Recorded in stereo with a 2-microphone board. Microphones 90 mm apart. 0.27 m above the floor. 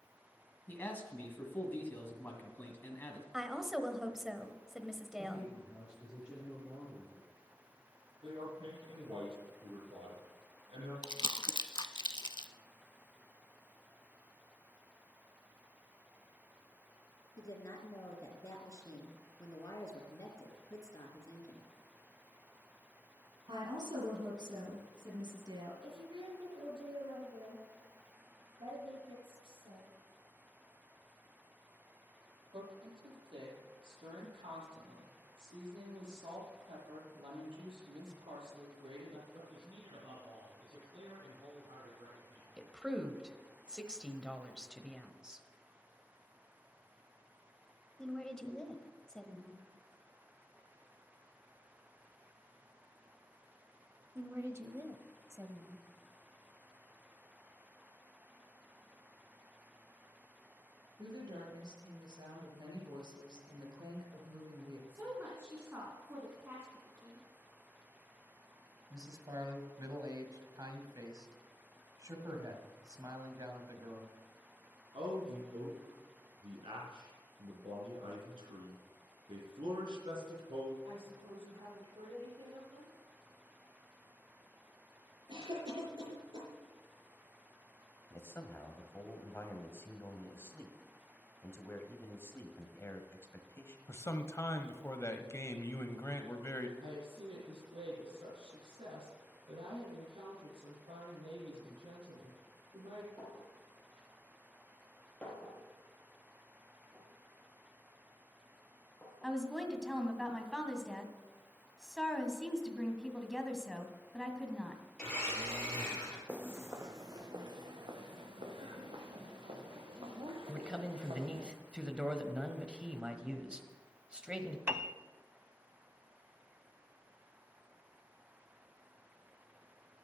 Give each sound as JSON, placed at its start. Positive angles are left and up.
{"t": 0.7, "sound": "a man speaking", "side_deg": 20, "distance_m": 1.8}
{"t": 3.3, "sound": "a woman speaking", "side_deg": -5, "distance_m": 0.9}
{"t": 5.2, "sound": "a man speaking", "side_deg": -15, "distance_m": 4.5}
{"t": 8.2, "sound": "a man speaking", "side_deg": -70, "distance_m": 5.0}
{"t": 11.0, "sound": "crumpling", "side_deg": 55, "distance_m": 0.6}
{"t": 17.4, "sound": "a woman speaking", "side_deg": 40, "distance_m": 3.0}
{"t": 23.5, "sound": "a woman speaking", "side_deg": -55, "distance_m": 5.5}
{"t": 25.8, "sound": "a woman speaking", "side_deg": -70, "distance_m": 5.0}
{"t": 32.5, "sound": "a woman speaking", "side_deg": -75, "distance_m": 6.5}
{"t": 39.3, "sound": "a man speaking", "side_deg": -60, "distance_m": 3.0}
{"t": 42.6, "sound": "a woman speaking", "side_deg": -10, "distance_m": 1.0}
{"t": 48.0, "sound": "a woman speaking", "side_deg": 5, "distance_m": 1.1}
{"t": 54.1, "sound": "a woman speaking", "side_deg": -30, "distance_m": 1.0}
{"t": 61.0, "sound": "a woman speaking", "side_deg": -50, "distance_m": 4.5}
{"t": 64.9, "sound": "a woman speaking", "side_deg": -25, "distance_m": 2.5}
{"t": 68.9, "sound": "a man speaking", "side_deg": -45, "distance_m": 1.8}
{"t": 74.9, "sound": "a man speaking", "side_deg": -70, "distance_m": 3.5}
{"t": 80.8, "sound": "a woman speaking", "side_deg": -75, "distance_m": 5.0}
{"t": 85.3, "sound": "a cough", "side_deg": -70, "distance_m": 6.0}
{"t": 88.1, "sound": "a man speaking", "side_deg": 30, "distance_m": 1.5}
{"t": 93.9, "sound": "a man speaking", "side_deg": 30, "distance_m": 1.0}
{"t": 96.8, "sound": "a woman speaking", "side_deg": -70, "distance_m": 4.5}
{"t": 103.2, "sound": "a clink", "side_deg": 15, "distance_m": 4.0}
{"t": 109.2, "sound": "a woman speaking", "side_deg": 0, "distance_m": 1.7}
{"t": 115.0, "sound": "a blender", "side_deg": 10, "distance_m": 6.0}
{"t": 116.3, "sound": "footsteps", "side_deg": -20, "distance_m": 1.0}
{"t": 120.5, "sound": "a man speaking", "side_deg": -10, "distance_m": 1.2}
{"t": 124.7, "sound": "a piano", "side_deg": -25, "distance_m": 0.5}